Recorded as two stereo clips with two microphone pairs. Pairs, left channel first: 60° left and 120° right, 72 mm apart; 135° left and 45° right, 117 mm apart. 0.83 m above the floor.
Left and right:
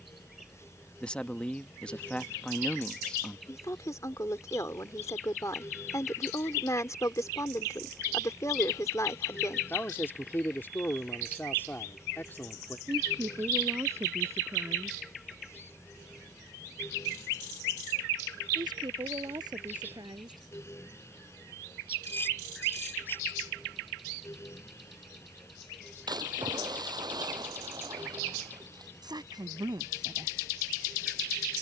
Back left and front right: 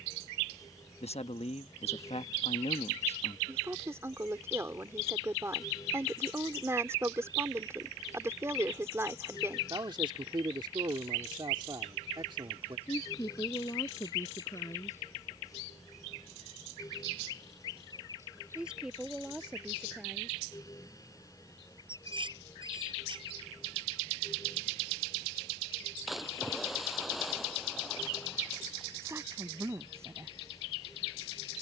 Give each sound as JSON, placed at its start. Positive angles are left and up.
{"t": 1.0, "sound": "a man speaking", "azimuth_deg": 130}
{"t": 3.5, "sound": "a woman speaking", "azimuth_deg": 20}
{"t": 9.7, "sound": "a man speaking", "azimuth_deg": 0}
{"t": 12.9, "sound": "a woman speaking", "azimuth_deg": -170}
{"t": 18.6, "sound": "a woman speaking", "azimuth_deg": -130}
{"t": 21.9, "sound": "dishes clattering", "azimuth_deg": 0}
{"t": 26.1, "sound": "a splash", "azimuth_deg": -135}
{"t": 29.0, "sound": "a woman speaking", "azimuth_deg": -115}